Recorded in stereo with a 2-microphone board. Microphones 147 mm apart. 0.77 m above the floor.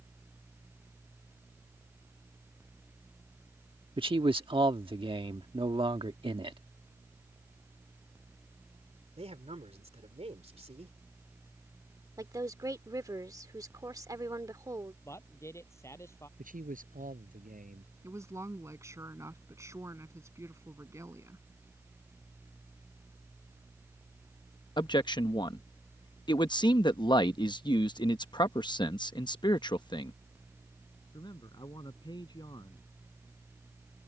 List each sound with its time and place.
4.0 s a man speaking: 35° right (ahead or behind)
9.2 s a man speaking: 45° right (ahead or behind)
12.2 s a woman speaking: 25° right (ahead or behind)
15.1 s a man speaking: 20° left (ahead or behind)
16.4 s a man speaking: 70° right (ahead or behind)
18.0 s a woman speaking: 20° right (ahead or behind)
24.8 s a man speaking: 30° left (ahead or behind)
31.1 s a man speaking: 30° left (ahead or behind)